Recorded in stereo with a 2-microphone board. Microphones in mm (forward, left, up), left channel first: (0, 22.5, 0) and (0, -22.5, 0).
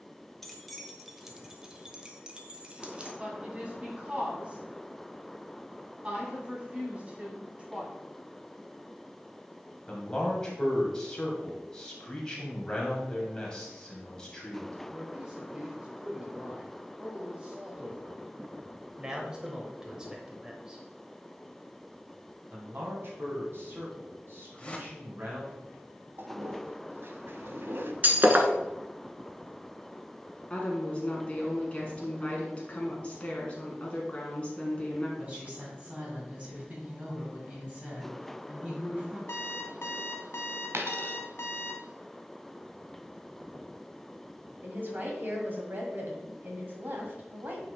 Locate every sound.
0.4 s keys jangling: centre (ahead or behind), 1.0 m; by 3.1 s 25° right (ahead or behind), 1.2 m
3.2 s a woman speaking: 30° right (ahead or behind), 2.5 m
9.9 s a man speaking: 15° left (ahead or behind), 2 m
14.9 s a man speaking: 25° right (ahead or behind), 1.4 m
19.0 s a man speaking: 20° right (ahead or behind), 0.9 m
22.5 s a man speaking: 60° right (ahead or behind), 3 m
24.6 s a whoosh: 25° left (ahead or behind), 1.3 m
26.2 s a toilet flushing: 60° right (ahead or behind), 0.7 m
28.0 s breaking glass: 40° right (ahead or behind), 0.9 m
30.5 s a woman speaking: 30° left (ahead or behind), 2.5 m
35.2 s a woman speaking: 30° right (ahead or behind), 2.5 m
39.3 s an alarm clock: 60° left (ahead or behind), 1.1 m
40.7 s a dropped coin: 70° right (ahead or behind), 1.0 m
44.6 s a woman speaking: 50° right (ahead or behind), 2 m